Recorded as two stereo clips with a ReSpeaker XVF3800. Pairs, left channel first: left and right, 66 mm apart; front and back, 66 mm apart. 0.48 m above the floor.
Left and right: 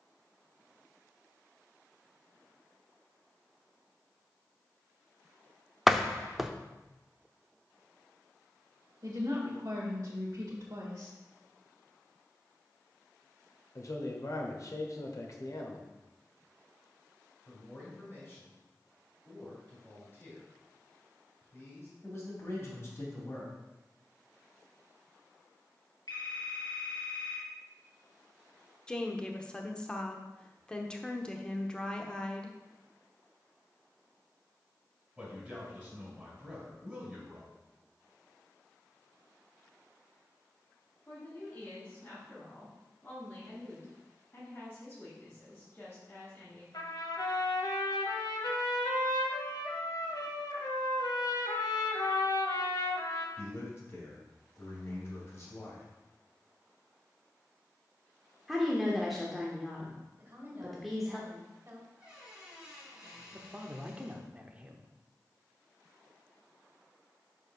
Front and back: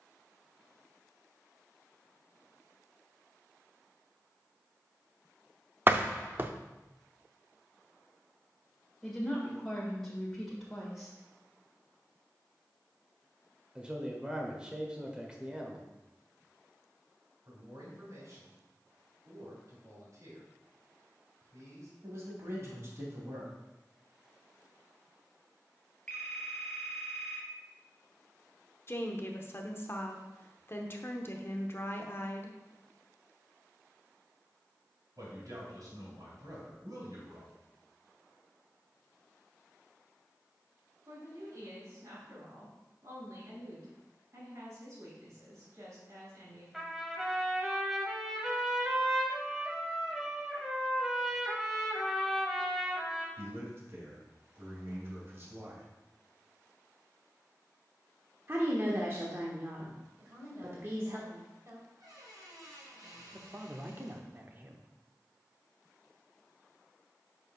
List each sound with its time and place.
5.9 s a door slam: 175° right, 0.5 m
9.0 s a woman speaking: 85° right, 1.5 m
13.8 s a man speaking: 105° left, 1.2 m
17.4 s a man speaking: 140° left, 3.5 m
22.0 s a man speaking: 140° left, 2.5 m
26.1 s a phone ringing: 70° left, 2 m
28.9 s a woman speaking: 20° left, 0.8 m
35.2 s a man speaking: 175° right, 3.5 m
41.1 s a woman speaking: 140° left, 3.5 m
46.7 s a trumpet: 95° left, 1.0 m
53.4 s a man speaking: 135° left, 2.5 m
58.5 s a woman speaking: straight behind, 0.9 m
60.2 s a woman speaking: 145° right, 2.5 m
62.0 s a squeak: 165° right, 2.5 m
63.3 s a man speaking: 150° right, 0.8 m